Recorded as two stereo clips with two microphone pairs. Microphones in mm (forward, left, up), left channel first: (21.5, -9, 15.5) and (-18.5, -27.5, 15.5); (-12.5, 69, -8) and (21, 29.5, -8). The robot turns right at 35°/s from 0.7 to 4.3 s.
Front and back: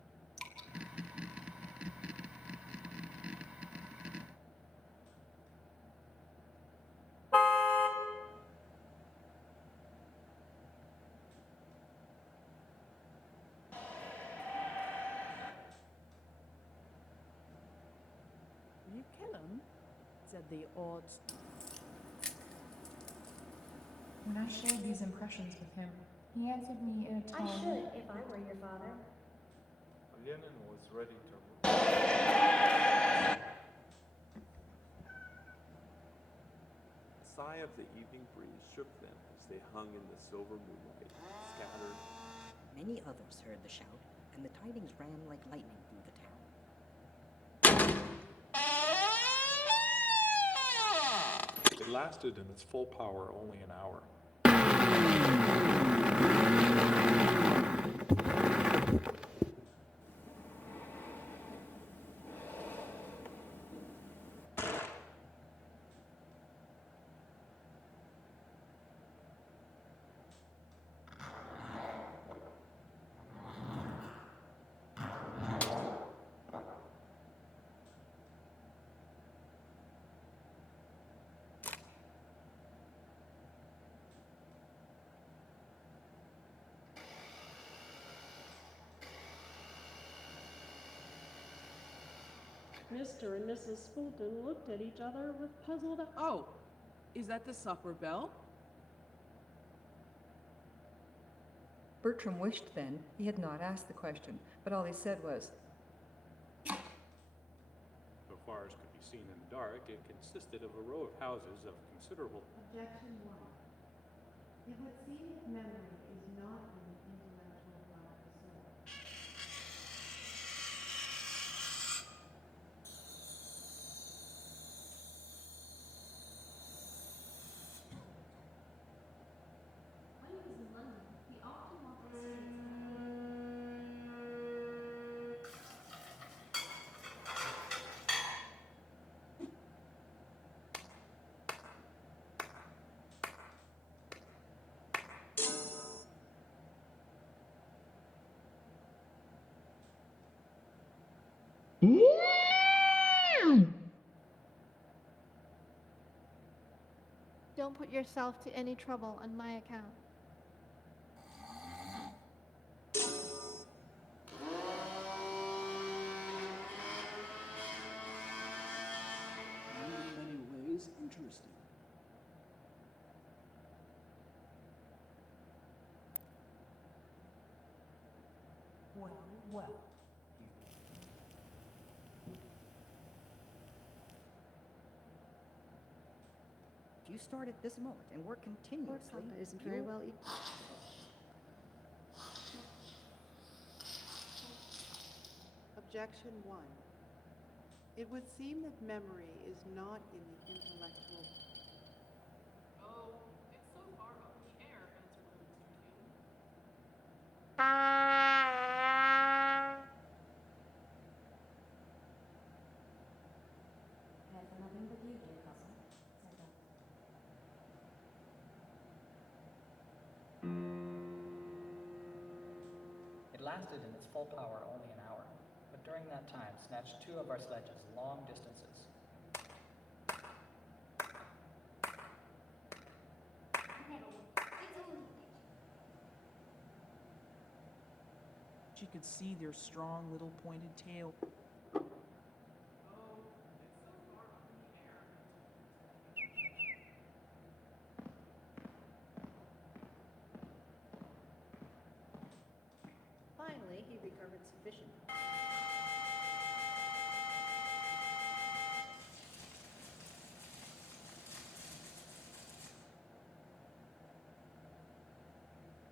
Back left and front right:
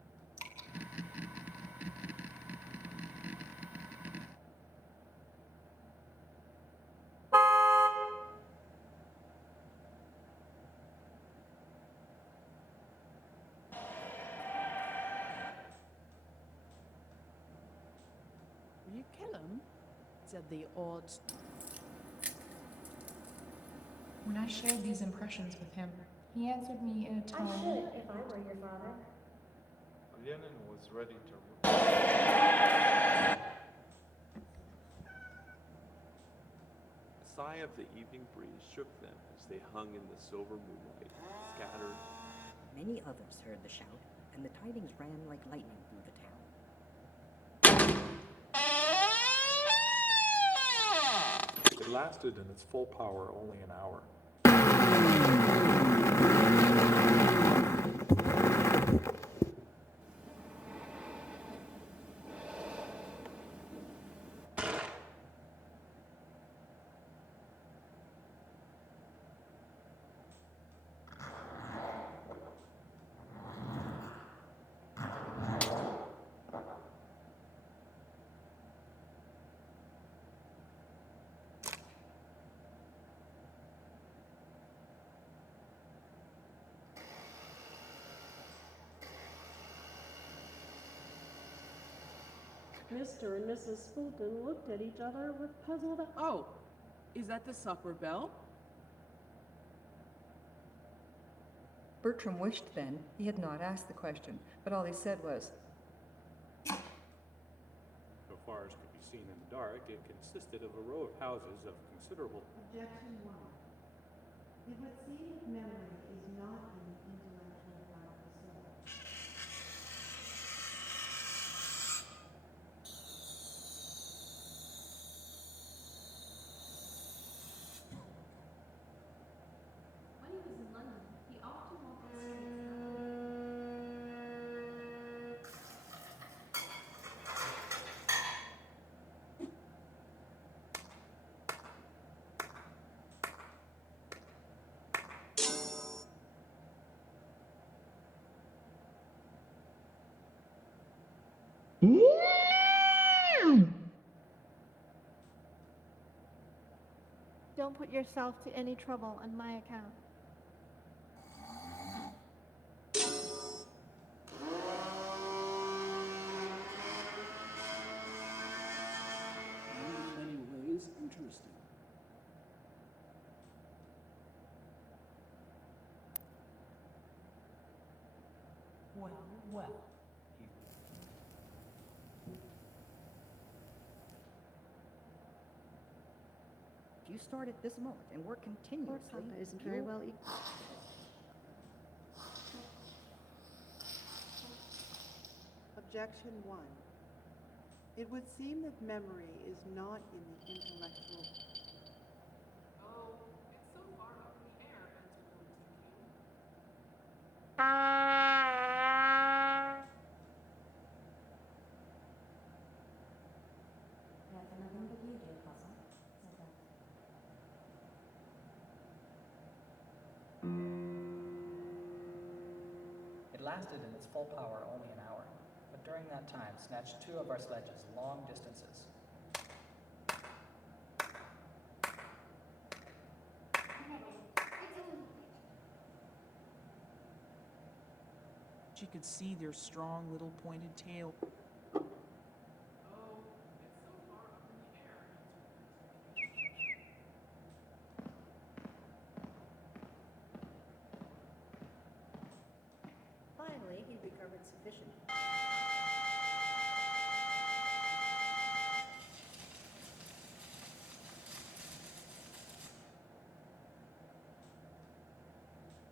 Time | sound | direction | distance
0.4 | dripping | 55° right | 3 m
7.3 | a car horn | 20° right | 2.5 m
13.7 | a shout | 80° left | 4.5 m
18.9 | a woman speaking | 45° left | 0.6 m
21.3 | a crack | 40° right | 1.2 m
24.2 | a woman speaking | 40° left | 4 m
27.3 | a woman speaking | 55° right | 3 m
30.1 | a man speaking | 65° left | 3.5 m
31.6 | a shout | 90° left | 1.1 m
34.4 | a cat meowing | 55° left | 0.5 m
37.2 | a man speaking | 15° left | 1.3 m
41.1 | a blender | 75° right | 1.7 m
42.6 | a man speaking | 105° left | 0.8 m
47.6 | a door slam | 75° left | 1.0 m
51.8 | a man speaking | 55° right | 1.3 m
54.5 | a drill | 140° left | 0.5 m
60.0 | breathing | 10° left | 1.4 m
64.6 | a gunshot | 10° left | 1.8 m
71.1 | a zipper | 115° left | 8 m
75.6 | a snare drum | 75° left | 1.2 m
81.6 | a crack | 20° right | 0.9 m
86.9 | a blender | 50° right | 6.5 m
92.9 | a woman speaking | 50° right | 1.4 m
96.2 | a woman speaking | 75° right | 0.8 m
102.0 | a woman speaking | 105° right | 0.9 m
106.7 | chopping | 140° left | 1.7 m
108.3 | a man speaking | 45° right | 1.6 m
112.6 | a woman speaking | 5° left | 8 m
118.9 | cutlery clinking | 100° left | 1.6 m
122.8 | laughter | 30° left | 6.5 m
127.9 | a cough | 100° left | 4.5 m
130.2 | a woman speaking | 15° left | 8 m
132.0 | a violin | 50° left | 6 m
135.4 | dishes clattering | 45° right | 6 m
139.4 | a whoosh | 85° left | 0.7 m
140.7 | a clap | 40° right | 2 m
145.4 | a chime | 55° left | 0.9 m
151.8 | a scream | 35° right | 1.0 m
157.6 | a woman speaking | 60° right | 0.7 m
161.2 | snoring | 125° left | 1.5 m
162.9 | a chime | 30° left | 1.2 m
164.3 | a blender | 25° right | 7 m
169.7 | a man speaking | 35° right | 1.4 m
176.2 | a ringtone | 125° right | 0.8 m
178.9 | a man speaking | 25° left | 4 m
180.6 | a thud | 130° left | 6.5 m
187.1 | a man speaking | 40° right | 0.8 m
188.9 | a woman speaking | 150° left | 1.1 m
190.2 | breathing | 65° right | 5.5 m
195.8 | a woman speaking | 125° left | 1.3 m
200.3 | a rattle | 55° left | 2.5 m
202.8 | a woman speaking | 110° left | 6.5 m
207.6 | a trumpet | 60° right | 0.5 m
214.2 | a woman speaking | 70° left | 4.5 m
220.4 | a piano | 125° left | 6.5 m
223.3 | a man speaking | 25° right | 4 m
229.3 | a clap | 40° left | 3 m
233.7 | a woman speaking | 40° right | 5.5 m
238.8 | a woman speaking | 20° left | 0.6 m
241.2 | dishes clattering | 60° right | 1.3 m
242.8 | a woman speaking | straight ahead | 8.5 m
246.2 | a bird | 175° left | 0.6 m
248.0 | footsteps | 75° left | 5.5 m
253.4 | a woman speaking | 95° left | 3 m
255.1 | an alarm | 60° left | 5 m
258.9 | crumpling | 10° left | 6.5 m